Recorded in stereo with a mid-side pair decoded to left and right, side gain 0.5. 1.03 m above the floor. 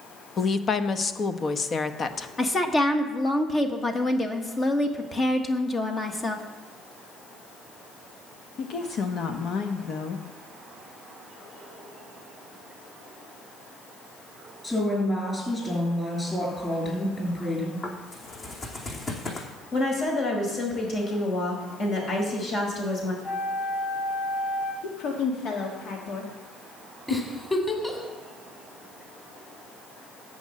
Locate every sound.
0.4 s a woman speaking: 40° left, 0.9 m
2.4 s a woman speaking: 30° left, 1.3 m
8.6 s a woman speaking: 60° left, 1.1 m
14.6 s a woman speaking: 15° left, 6.5 m
17.8 s footsteps: 40° left, 4 m
19.7 s a woman speaking: 50° left, 5.5 m
23.2 s a flute: 35° left, 5.5 m
24.8 s a woman speaking: 65° left, 2 m
27.1 s a giggle: 10° left, 3 m